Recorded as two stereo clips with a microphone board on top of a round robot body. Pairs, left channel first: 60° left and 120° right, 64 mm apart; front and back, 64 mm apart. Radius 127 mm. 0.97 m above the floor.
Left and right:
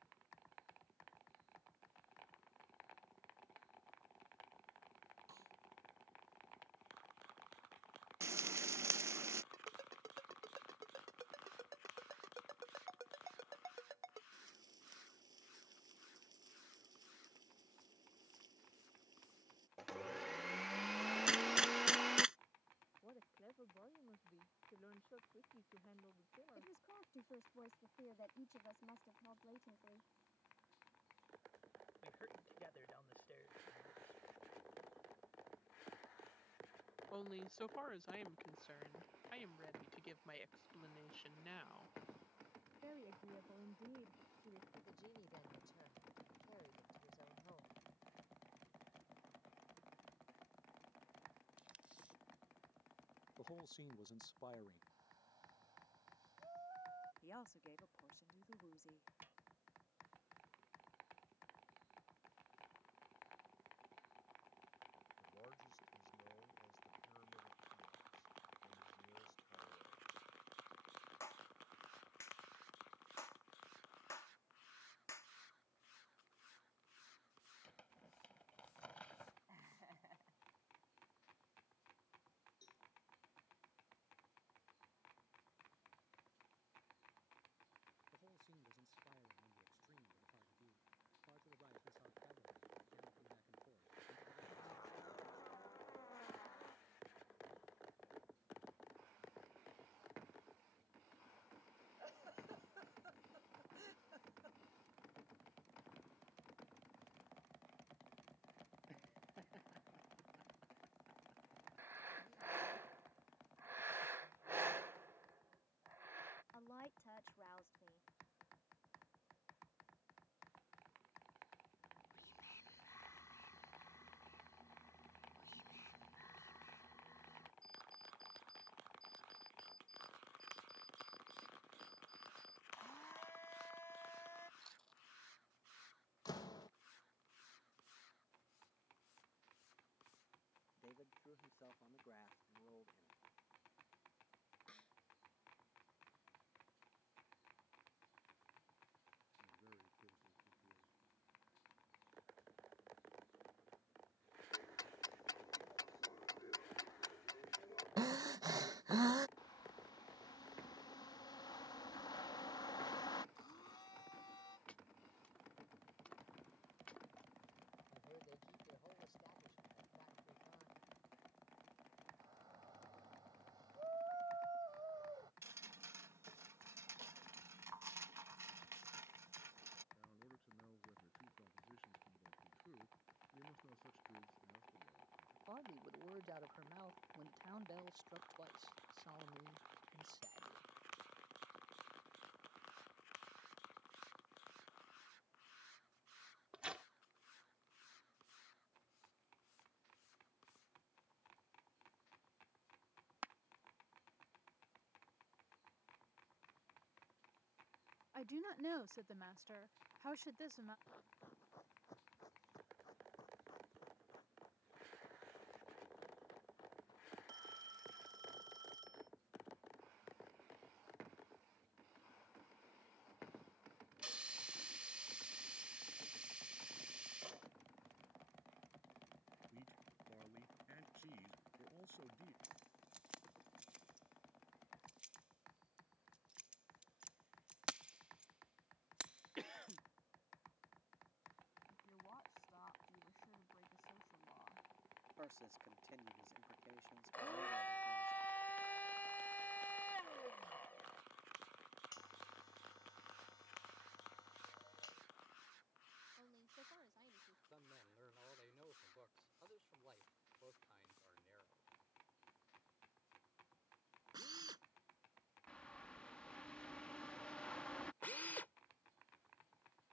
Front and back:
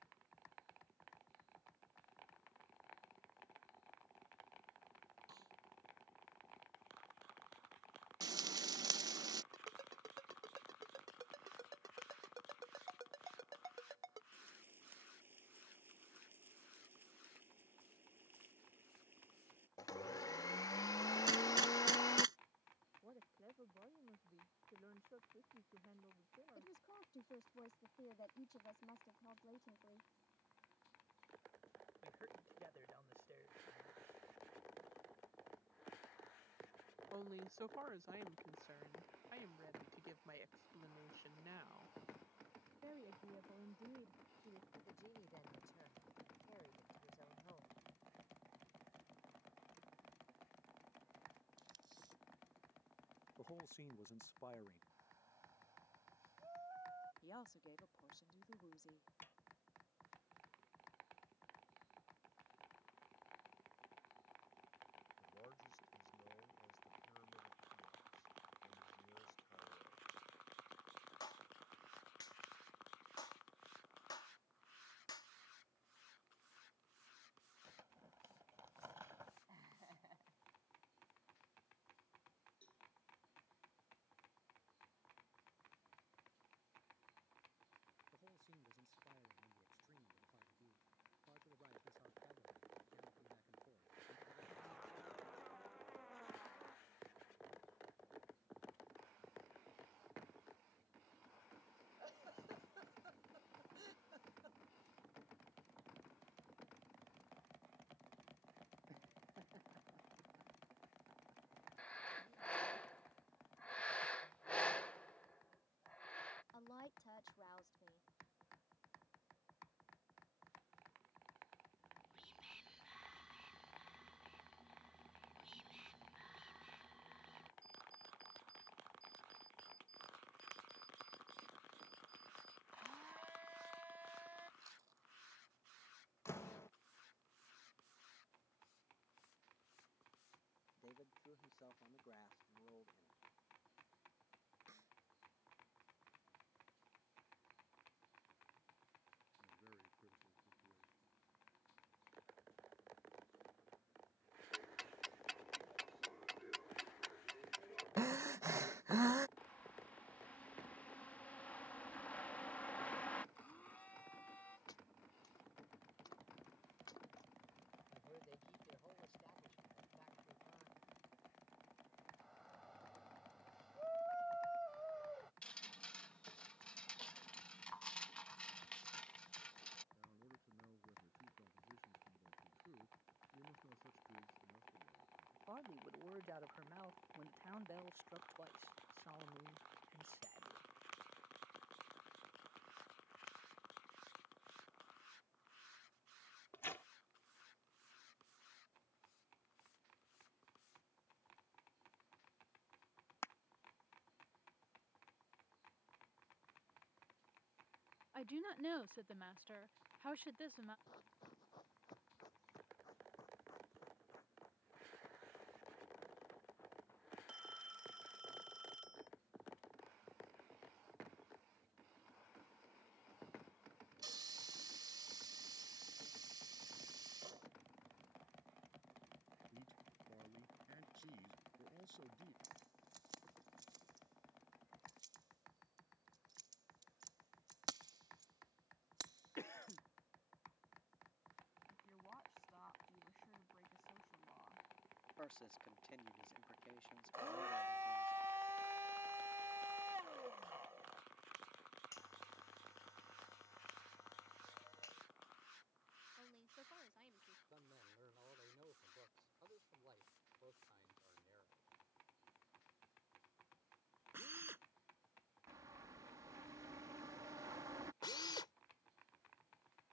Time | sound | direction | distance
5.3 | a snare drum | 155° right | ?
8.2 | frying | 165° right | ?
9.5 | a ringtone | 155° right | ?
14.3 | frying | 125° right | ?
19.8 | a blender | 30° right | ?
21.3 | a gunshot | 160° left | ?
23.0 | a woman speaking | 125° left | ?
26.6 | a woman speaking | 20° left | ?
32.0 | a man speaking | 125° left | ?
37.1 | a woman speaking | 140° left | ?
42.8 | a woman speaking | 160° right | ?
44.9 | a woman speaking | 40° left | ?
51.6 | tape being pulled | 170° left | ?
53.4 | a man speaking | 50° left | ?
54.9 | a shout | 135° right | ?
57.2 | a woman speaking | 15° left | ?
59.2 | a snare drum | 60° right | ?
65.2 | a man speaking | 30° left | ?
71.2 | a clap | 15° left | ?
77.6 | crumpling | 125° left | ?
79.5 | laughter | 160° right | ?
82.6 | a cowbell | 70° left | ?
88.1 | a man speaking | 145° right | ?
94.4 | a zipper | 90° left | ?
102.0 | a giggle | 160° right | ?
108.9 | laughter | 150° left | ?
111.8 | breathing | 70° right | ?
116.5 | a woman speaking | 10° left | ?
121.8 | whispering | 100° left | ?
127.6 | an alarm clock | 140° left | ?
132.7 | a blender | 115° left | ?
134.6 | chewing | 140° left | ?
136.2 | a door slam | 50° left | ?
140.8 | a man speaking | 10° left | ?
144.7 | a snare drum | 135° left | ?
149.4 | a man speaking | 110° right | ?
154.5 | ticking | 90° left | ?
158.0 | breathing | 140° right | ?
159.4 | a bird | 70° left | ?
163.3 | a blender | 70° left | ?
164.7 | chopping | 10° right | ?
167.9 | a man speaking | 75° left | ?
172.2 | a shout | 95° right | ?
175.4 | dripping | 75° right | ?
179.9 | a man speaking | 140° left | ?
185.5 | a man speaking | 130° right | ?
190.2 | a bicycle bell | 170° right | ?
196.5 | tearing paper | 45° right | ?
203.2 | crushing | 50° right | ?
208.1 | a woman speaking | 125° right | ?
210.9 | running footsteps | 15° right | ?
217.3 | a phone ringing | 105° right | ?
224.0 | a hiss | 165° left | ?
229.5 | a man speaking | 170° right | ?
232.4 | keys jangling | 165° left | ?
239.4 | a cough | 40° right | ?
241.7 | a woman speaking | 90° left | ?
245.2 | a man speaking | 75° right | ?
247.1 | a blender | 120° left | ?
251.9 | a buzzer | 40° left | ?
256.2 | a woman speaking | 105° right | ?
257.5 | a man speaking | 160° left | ?
264.1 | a drill | 125° right | ?
265.5 | a bird | 135° left | ?
268.0 | a drill | 5° right | ?